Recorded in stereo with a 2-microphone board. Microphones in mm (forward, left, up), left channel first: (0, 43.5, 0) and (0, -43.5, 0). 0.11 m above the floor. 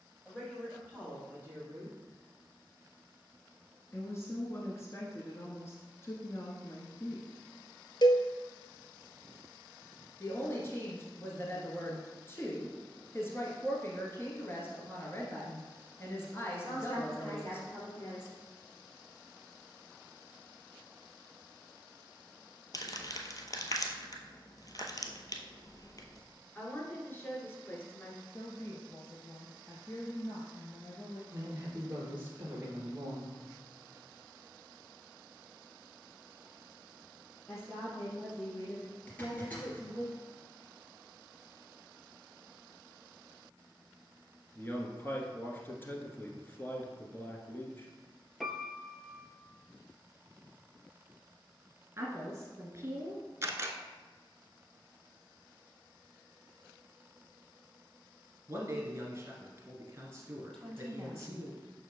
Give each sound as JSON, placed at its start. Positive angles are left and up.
{"t": 0.2, "sound": "a man speaking", "side_deg": 5, "distance_m": 3.0}
{"t": 3.9, "sound": "a woman speaking", "side_deg": 30, "distance_m": 1.2}
{"t": 8.0, "sound": "a cowbell", "side_deg": 60, "distance_m": 0.6}
{"t": 10.2, "sound": "a woman speaking", "side_deg": 30, "distance_m": 1.5}
{"t": 16.6, "sound": "a woman speaking", "side_deg": 40, "distance_m": 3.0}
{"t": 22.7, "sound": "crumpling", "side_deg": 45, "distance_m": 0.8}
{"t": 26.6, "sound": "a woman speaking", "side_deg": 25, "distance_m": 1.6}
{"t": 28.3, "sound": "a woman speaking", "side_deg": 30, "distance_m": 1.8}
{"t": 31.3, "sound": "a man speaking", "side_deg": -25, "distance_m": 1.9}
{"t": 37.5, "sound": "a woman speaking", "side_deg": 20, "distance_m": 3.0}
{"t": 39.1, "sound": "a zipper", "side_deg": 20, "distance_m": 2.5}
{"t": 44.5, "sound": "a man speaking", "side_deg": 25, "distance_m": 1.4}
{"t": 48.4, "sound": "a piano", "side_deg": 0, "distance_m": 0.6}
{"t": 52.0, "sound": "a woman speaking", "side_deg": -30, "distance_m": 1.6}
{"t": 53.4, "sound": "a camera shutter", "side_deg": -30, "distance_m": 0.7}
{"t": 58.5, "sound": "a man speaking", "side_deg": -30, "distance_m": 1.7}
{"t": 60.5, "sound": "a woman speaking", "side_deg": 10, "distance_m": 3.0}